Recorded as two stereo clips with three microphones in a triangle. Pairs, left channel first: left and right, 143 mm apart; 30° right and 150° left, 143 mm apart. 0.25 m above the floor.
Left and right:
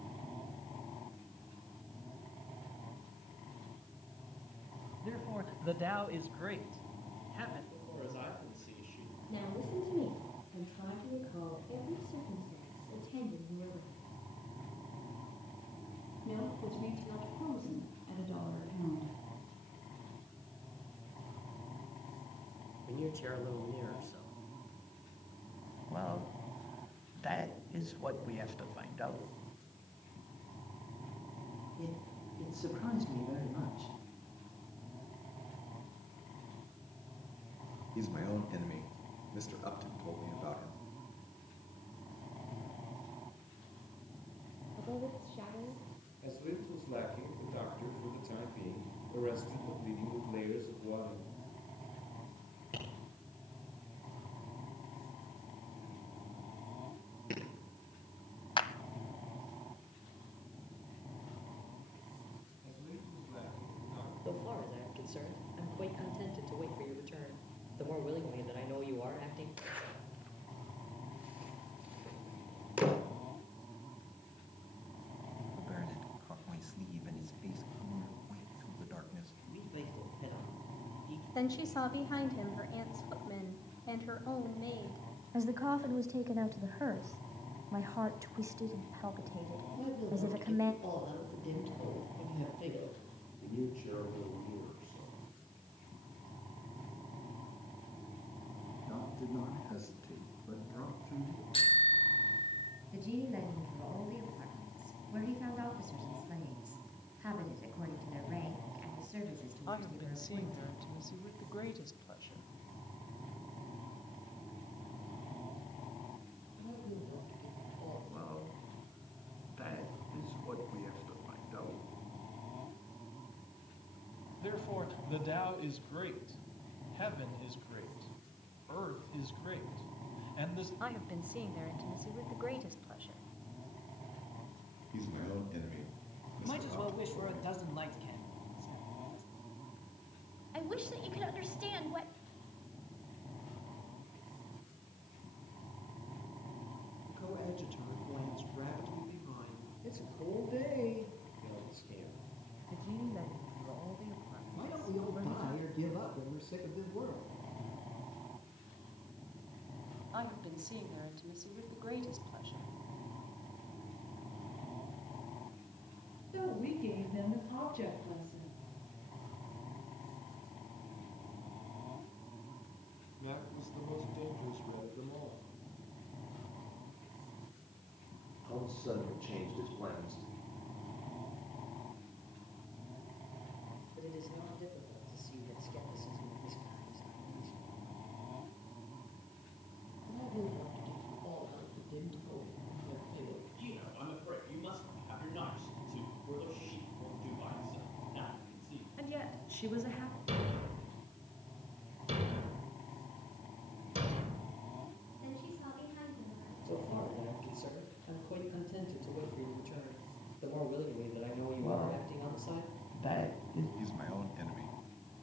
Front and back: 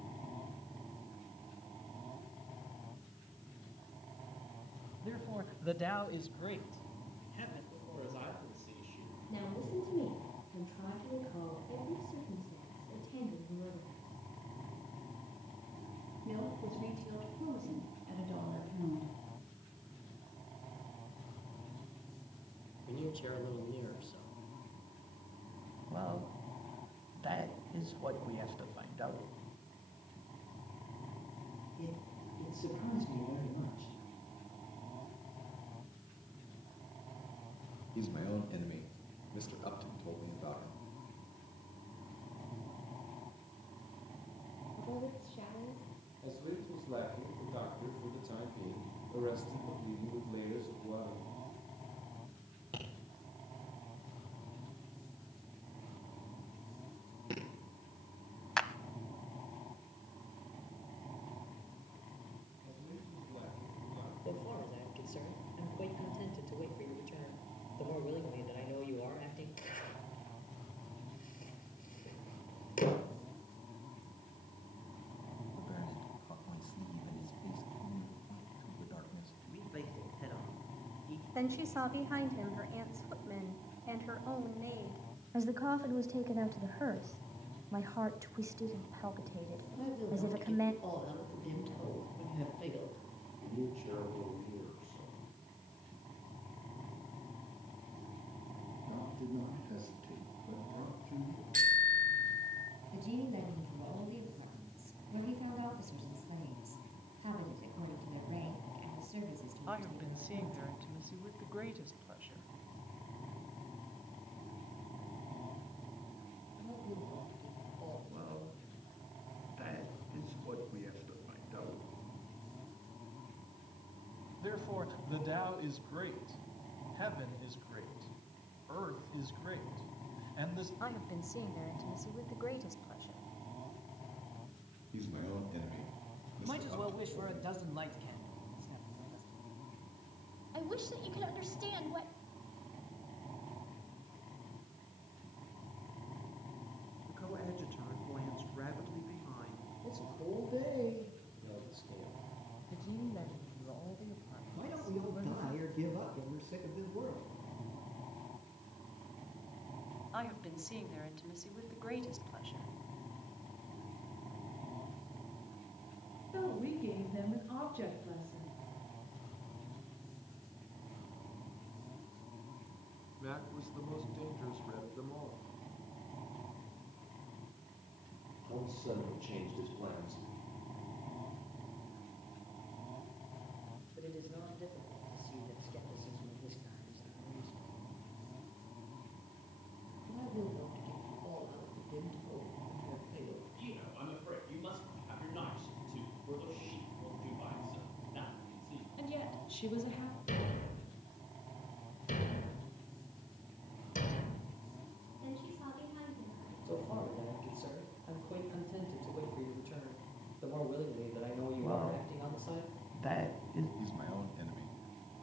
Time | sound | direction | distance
5.0 | a man speaking | 170° right | 1.5 m
7.7 | a woman speaking | 115° left | 5 m
9.3 | a woman speaking | 30° left | 4.5 m
16.2 | a woman speaking | 130° left | 3 m
22.9 | a man speaking | 20° left | 3 m
25.9 | a man speaking | 175° left | 1.5 m
31.8 | a man speaking | straight ahead | 3.5 m
38.0 | a man speaking | 25° left | 3.5 m
44.8 | a woman speaking | 15° left | 6 m
46.2 | a man speaking | 95° left | 5.5 m
52.7 | tapping | 95° left | 8 m
58.6 | a clap | 55° left | 1.0 m
62.6 | a man speaking | straight behind | 8 m
64.2 | a man speaking | 5° right | 4.5 m
69.6 | a zipper | 10° right | 3.5 m
75.6 | a man speaking | 5° right | 1.8 m
79.4 | a man speaking | 50° left | 4.5 m
81.3 | a woman speaking | 105° left | 1.3 m
85.3 | a woman speaking | 150° right | 1.3 m
89.7 | a woman speaking | 55° left | 7.5 m
93.4 | a man speaking | 115° left | 5.5 m
98.9 | a man speaking | 160° left | 4 m
101.5 | a bicycle bell | 140° left | 2.5 m
102.9 | a woman speaking | 170° right | 4 m
109.7 | a woman speaking | 85° left | 1.0 m
116.6 | a woman speaking | 90° left | 7.5 m
118.1 | a man speaking | 170° left | 3 m
124.4 | a man speaking | 110° left | 1.6 m
130.8 | a woman speaking | 25° right | 0.9 m
134.9 | a man speaking | 115° left | 4 m
136.4 | a man speaking | 115° left | 1.7 m
140.5 | a woman speaking | 170° right | 1.8 m
147.1 | a woman speaking | 45° left | 3.5 m
149.8 | a man speaking | 95° left | 4.5 m
152.7 | a woman speaking | 40° right | 1.2 m
154.6 | a man speaking | 135° left | 2.0 m
160.1 | a woman speaking | 125° right | 1.6 m
166.3 | a woman speaking | 75° left | 5 m
173.2 | a man speaking | 70° left | 2 m
178.4 | a man speaking | 170° left | 6 m
184.0 | a man speaking | 70° left | 5 m
190.1 | a woman speaking | 145° left | 8.5 m
193.6 | a man speaking | 125° left | 6.5 m
199.0 | a woman speaking | 15° left | 3.5 m
200.3 | a thud | 45° right | 1.8 m
205.2 | a woman speaking | 100° left | 7.5 m
206.7 | a man speaking | 75° left | 7 m
211.6 | a man speaking | 55° left | 1.5 m
213.8 | a man speaking | 170° left | 1.6 m